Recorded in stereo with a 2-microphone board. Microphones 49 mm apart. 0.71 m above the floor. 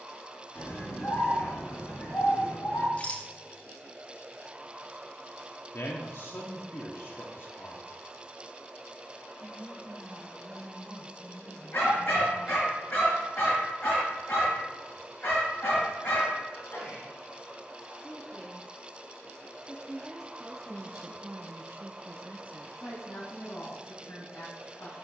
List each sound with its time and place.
0.6 s a scream: 45° left (ahead or behind), 4.5 m
3.0 s a rattle: 25° left (ahead or behind), 1.0 m
5.7 s a man speaking: 60° left (ahead or behind), 1.1 m
9.4 s a woman speaking: 55° right (ahead or behind), 4 m
11.7 s a dog barking: 35° left (ahead or behind), 5 m
16.5 s a sneeze: 55° left (ahead or behind), 5 m
18.0 s a woman speaking: 15° right (ahead or behind), 0.9 m
20.7 s a woman speaking: 40° right (ahead or behind), 0.5 m
22.8 s a woman speaking: 55° left (ahead or behind), 4.5 m